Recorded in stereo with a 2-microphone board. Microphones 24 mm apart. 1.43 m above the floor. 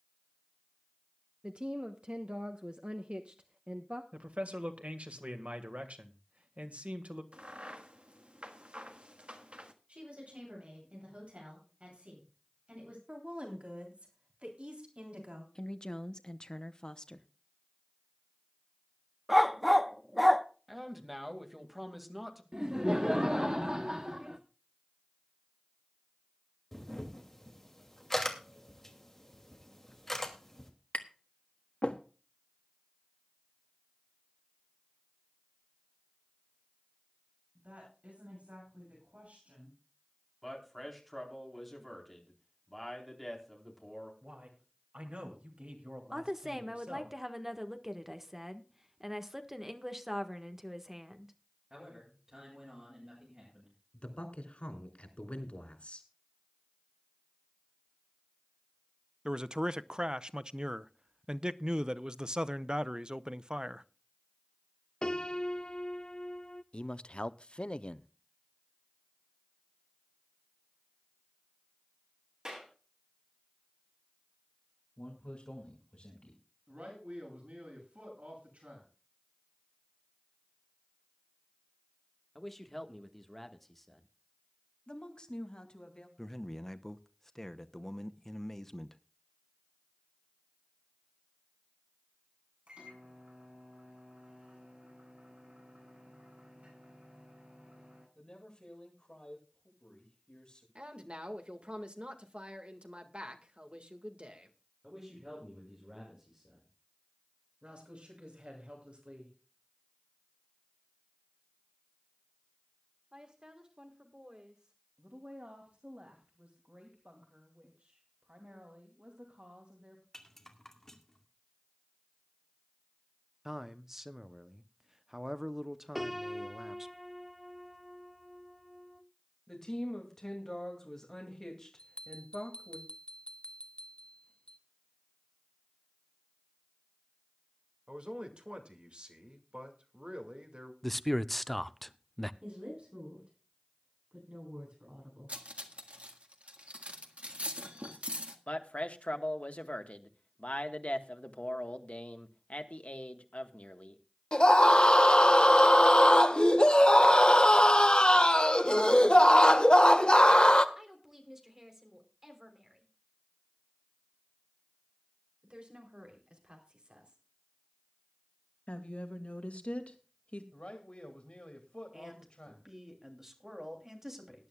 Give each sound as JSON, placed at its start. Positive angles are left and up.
{"t": 1.4, "sound": "a woman speaking", "side_deg": -50, "distance_m": 0.9}
{"t": 4.1, "sound": "a man speaking", "side_deg": -80, "distance_m": 1.8}
{"t": 7.3, "sound": "a crack", "side_deg": -60, "distance_m": 1.5}
{"t": 9.9, "sound": "a woman speaking", "side_deg": -65, "distance_m": 10.0}
{"t": 13.1, "sound": "a woman speaking", "side_deg": -65, "distance_m": 3.5}
{"t": 15.6, "sound": "a woman speaking", "side_deg": 35, "distance_m": 0.8}
{"t": 19.3, "sound": "a dog barking", "side_deg": -5, "distance_m": 0.8}
{"t": 20.7, "sound": "a man speaking", "side_deg": -5, "distance_m": 2.0}
{"t": 22.5, "sound": "laughter", "side_deg": -35, "distance_m": 0.9}
{"t": 26.7, "sound": "a camera shutter", "side_deg": 15, "distance_m": 2.5}
{"t": 30.9, "sound": "tapping", "side_deg": 65, "distance_m": 1.4}
{"t": 37.5, "sound": "a woman speaking", "side_deg": -85, "distance_m": 9.5}
{"t": 40.4, "sound": "a man speaking", "side_deg": 5, "distance_m": 4.0}
{"t": 44.2, "sound": "a man speaking", "side_deg": -75, "distance_m": 3.0}
{"t": 46.1, "sound": "a woman speaking", "side_deg": -15, "distance_m": 1.5}
{"t": 51.7, "sound": "a man speaking", "side_deg": -30, "distance_m": 9.0}
{"t": 53.9, "sound": "a man speaking", "side_deg": 65, "distance_m": 3.0}
{"t": 59.2, "sound": "a man speaking", "side_deg": -40, "distance_m": 0.6}
{"t": 65.0, "sound": "a piano", "side_deg": 40, "distance_m": 0.5}
{"t": 66.7, "sound": "a man speaking", "side_deg": 50, "distance_m": 0.6}
{"t": 72.5, "sound": "a clap", "side_deg": -35, "distance_m": 9.5}
{"t": 75.0, "sound": "a man speaking", "side_deg": 55, "distance_m": 2.0}
{"t": 76.7, "sound": "a man speaking", "side_deg": -80, "distance_m": 8.0}
{"t": 82.3, "sound": "a man speaking", "side_deg": 10, "distance_m": 1.5}
{"t": 84.9, "sound": "a woman speaking", "side_deg": 40, "distance_m": 2.5}
{"t": 86.2, "sound": "a man speaking", "side_deg": 15, "distance_m": 0.7}
{"t": 92.7, "sound": "a microwave", "side_deg": -65, "distance_m": 9.0}
{"t": 98.2, "sound": "a man speaking", "side_deg": 40, "distance_m": 8.5}
{"t": 100.8, "sound": "a man speaking", "side_deg": -55, "distance_m": 1.8}
{"t": 104.8, "sound": "a man speaking", "side_deg": -25, "distance_m": 6.5}
{"t": 107.6, "sound": "a woman speaking", "side_deg": -55, "distance_m": 7.0}
{"t": 113.1, "sound": "a woman speaking", "side_deg": -50, "distance_m": 1.9}
{"t": 115.0, "sound": "a woman speaking", "side_deg": -85, "distance_m": 2.5}
{"t": 120.1, "sound": "a rattle", "side_deg": 20, "distance_m": 2.0}
{"t": 123.5, "sound": "a man speaking", "side_deg": -15, "distance_m": 0.7}
{"t": 126.0, "sound": "a piano", "side_deg": -5, "distance_m": 0.7}
{"t": 129.5, "sound": "a woman speaking", "side_deg": 25, "distance_m": 2.5}
{"t": 131.8, "sound": "a bell", "side_deg": 55, "distance_m": 0.9}
{"t": 137.9, "sound": "a man speaking", "side_deg": -50, "distance_m": 2.0}
{"t": 140.8, "sound": "a man speaking", "side_deg": 5, "distance_m": 0.6}
{"t": 142.4, "sound": "a woman speaking", "side_deg": -55, "distance_m": 9.5}
{"t": 145.3, "sound": "cutlery clinking", "side_deg": -70, "distance_m": 1.6}
{"t": 148.5, "sound": "a man speaking", "side_deg": 80, "distance_m": 1.5}
{"t": 154.3, "sound": "a scream", "side_deg": 45, "distance_m": 1.4}
{"t": 160.8, "sound": "a woman speaking", "side_deg": -20, "distance_m": 3.5}
{"t": 165.4, "sound": "a woman speaking", "side_deg": -50, "distance_m": 3.5}
{"t": 168.7, "sound": "a woman speaking", "side_deg": 85, "distance_m": 2.0}
{"t": 170.5, "sound": "a man speaking", "side_deg": 65, "distance_m": 2.5}
{"t": 171.9, "sound": "a man speaking", "side_deg": -20, "distance_m": 3.0}